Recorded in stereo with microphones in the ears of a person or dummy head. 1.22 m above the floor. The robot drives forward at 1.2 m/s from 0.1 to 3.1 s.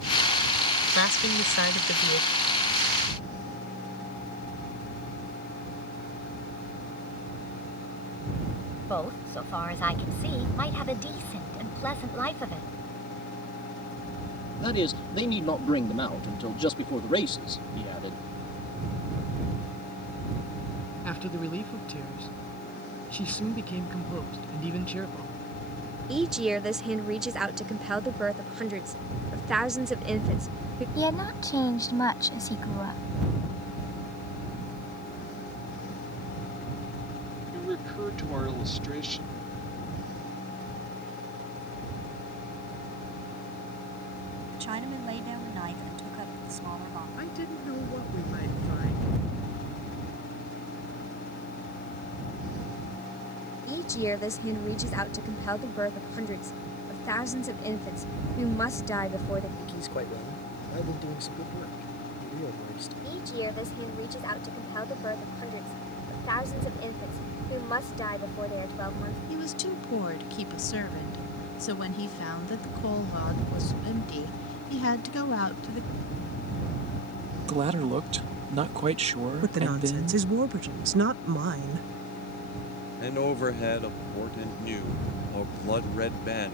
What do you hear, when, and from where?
0.9 s a woman speaking: 80° left; by 2.3 s 85° left
8.9 s a woman speaking: 15° left (ahead or behind)
14.6 s a man speaking: 25° left (ahead or behind)
21.0 s a man speaking: 10° left (ahead or behind)
26.1 s a woman speaking: 5° right (ahead or behind)
30.9 s a woman speaking: 25° left (ahead or behind)
37.5 s a man speaking: centre (ahead or behind)
44.5 s a woman speaking: 30° right (ahead or behind)
47.2 s a woman speaking: 60° left (ahead or behind)
53.7 s a woman speaking: 15° left (ahead or behind)
59.6 s a man speaking: 60° left (ahead or behind)
63.0 s a woman speaking: 25° left (ahead or behind)
69.3 s a woman speaking: 85° left
77.5 s a man speaking: 30° right (ahead or behind)
79.4 s a woman speaking: 65° right (ahead or behind)
83.0 s a man speaking: 55° left (ahead or behind)